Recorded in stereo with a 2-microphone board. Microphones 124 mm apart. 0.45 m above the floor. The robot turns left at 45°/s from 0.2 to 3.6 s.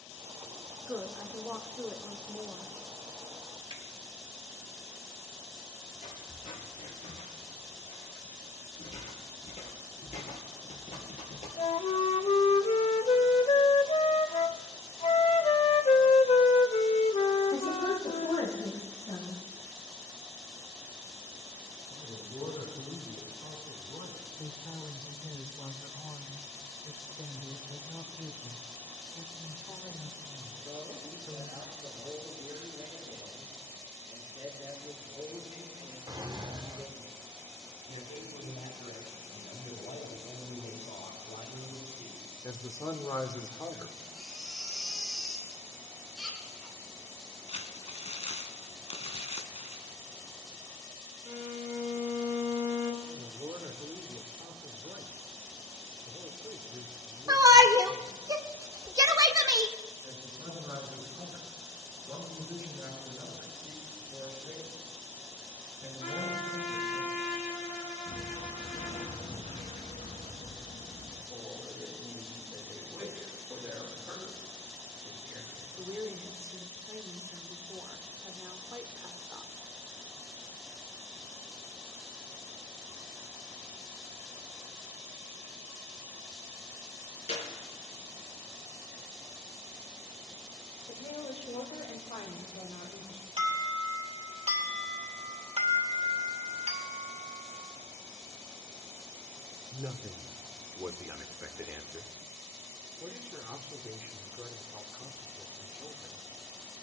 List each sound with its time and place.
0.9 s a woman speaking: 20° right (ahead or behind), 0.9 m; by 2.7 s 10° left (ahead or behind), 0.9 m
3.7 s a finger snap: 45° right (ahead or behind), 1.4 m
6.0 s a squeak: 85° left, 3 m
11.6 s a flute: 55° left (ahead or behind), 0.6 m
17.5 s a woman speaking: 40° left (ahead or behind), 5 m
21.9 s a man speaking: 50° left (ahead or behind), 5.5 m
24.4 s a woman speaking: 25° left (ahead or behind), 1.0 m
30.6 s a man speaking: 30° right (ahead or behind), 6.5 m
36.1 s a drawer: 35° right (ahead or behind), 0.5 m
37.9 s a man speaking: 80° left, 5.5 m
42.4 s a man speaking: 25° left (ahead or behind), 0.8 m
44.0 s a baby crying: centre (ahead or behind), 3.5 m
47.5 s crumpling: 55° left (ahead or behind), 0.9 m
51.2 s a violin: 30° right (ahead or behind), 2.5 m
53.0 s a man speaking: 35° right (ahead or behind), 1.0 m
57.3 s a shout: 30° right (ahead or behind), 0.8 m
60.0 s a man speaking: 30° right (ahead or behind), 7 m
66.0 s a trumpet: 70° left (ahead or behind), 2 m
68.0 s an explosion: 80° left, 3 m
71.3 s a man speaking: 15° right (ahead or behind), 7.5 m
75.8 s a woman speaking: 25° right (ahead or behind), 1.0 m
87.3 s a clap: 75° left (ahead or behind), 4.5 m
90.9 s a woman speaking: 60° left (ahead or behind), 1.7 m
93.4 s an alarm: 60° right (ahead or behind), 2.5 m
99.7 s a man speaking: 20° right (ahead or behind), 0.8 m
103.0 s a man speaking: 15° right (ahead or behind), 1.0 m